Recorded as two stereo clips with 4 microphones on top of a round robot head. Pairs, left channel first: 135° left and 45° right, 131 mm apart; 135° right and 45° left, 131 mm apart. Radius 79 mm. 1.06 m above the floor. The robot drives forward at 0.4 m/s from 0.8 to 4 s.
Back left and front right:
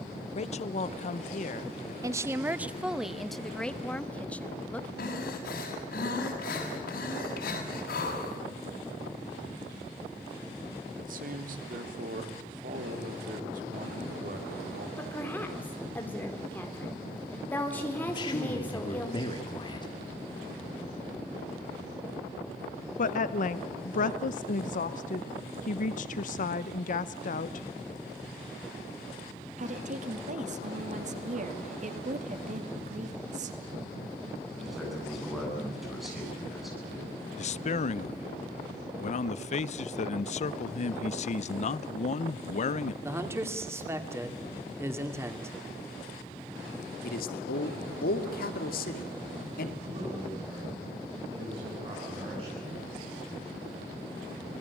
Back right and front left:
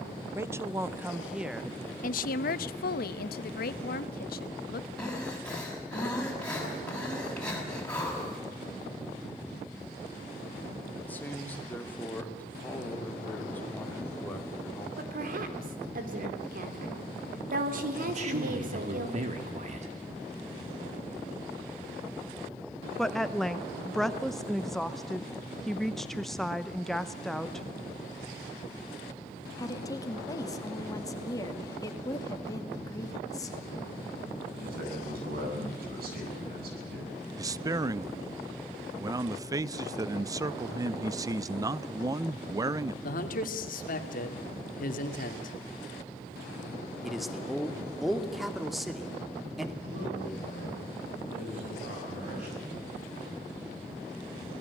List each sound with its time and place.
0.3 s a woman speaking: 110° left, 0.9 m; by 1.9 s 135° left, 1.1 m
2.0 s a woman speaking: 110° right, 0.9 m; by 4.9 s 145° right, 1.4 m
5.0 s breathing: 140° left, 6 m
10.9 s a man speaking: 60° right, 3.5 m
15.0 s a woman speaking: 60° left, 4 m
18.1 s a man speaking: 80° left, 2.5 m
23.0 s a woman speaking: 135° left, 0.9 m
29.6 s a woman speaking: 70° right, 2.5 m
34.5 s a man speaking: 45° left, 9.5 m
37.4 s a man speaking: 105° left, 0.6 m
43.0 s a man speaking: 115° right, 2.5 m
47.0 s a man speaking: 135° left, 2.5 m
49.8 s a man speaking: 5° left, 8.5 m